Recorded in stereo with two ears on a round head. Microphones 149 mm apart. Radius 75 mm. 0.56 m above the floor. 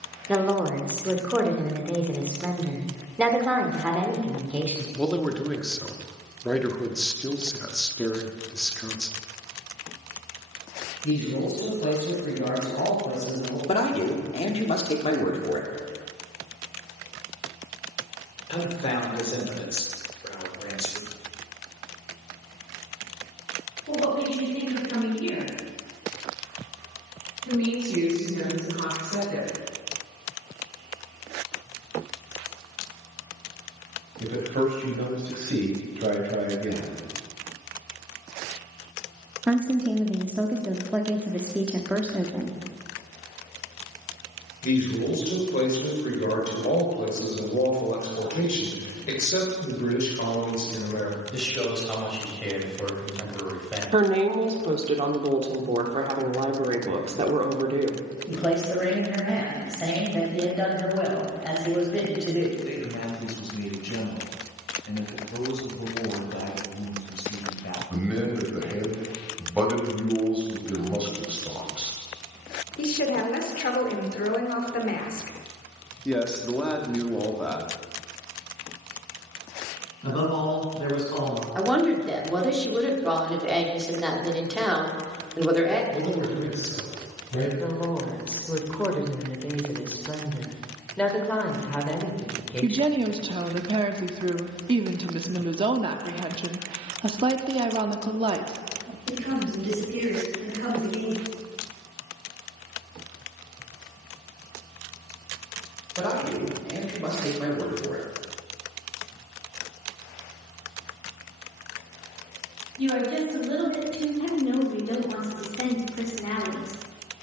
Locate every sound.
0.3 s a woman speaking: 5° right (ahead or behind), 1.3 m
5.0 s a man speaking: 5° left (ahead or behind), 0.8 m
11.0 s a man speaking: 45° left (ahead or behind), 3.5 m
13.7 s a man speaking: 35° left (ahead or behind), 1.1 m
18.5 s a man speaking: 35° left (ahead or behind), 1.7 m
23.9 s a woman speaking: 70° left (ahead or behind), 3.5 m
27.4 s a woman speaking: 60° right (ahead or behind), 3.5 m
34.2 s a man speaking: 50° right (ahead or behind), 2 m
39.5 s a woman speaking: 10° right (ahead or behind), 0.7 m
44.6 s a man speaking: 50° left (ahead or behind), 2.5 m
51.3 s a man speaking: 5° left (ahead or behind), 2.5 m
53.9 s a woman speaking: 35° right (ahead or behind), 1.1 m
58.3 s a man speaking: 5° left (ahead or behind), 2.5 m
62.6 s a man speaking: 65° left (ahead or behind), 2.5 m
67.9 s a man speaking: 10° right (ahead or behind), 2 m
72.8 s a woman speaking: 60° left (ahead or behind), 1.3 m
76.0 s a man speaking: 5° left (ahead or behind), 0.9 m
80.0 s a man speaking: 30° left (ahead or behind), 4.5 m
81.5 s a woman speaking: centre (ahead or behind), 1.4 m
85.9 s a man speaking: 75° left (ahead or behind), 4.5 m
87.6 s a woman speaking: 10° left (ahead or behind), 1.5 m
92.6 s a woman speaking: 30° right (ahead or behind), 0.6 m
99.1 s a woman speaking: 75° right (ahead or behind), 3 m
106.0 s a man speaking: centre (ahead or behind), 3 m
112.8 s a woman speaking: 35° right (ahead or behind), 4 m
114.2 s a woman speaking: 40° left (ahead or behind), 1.3 m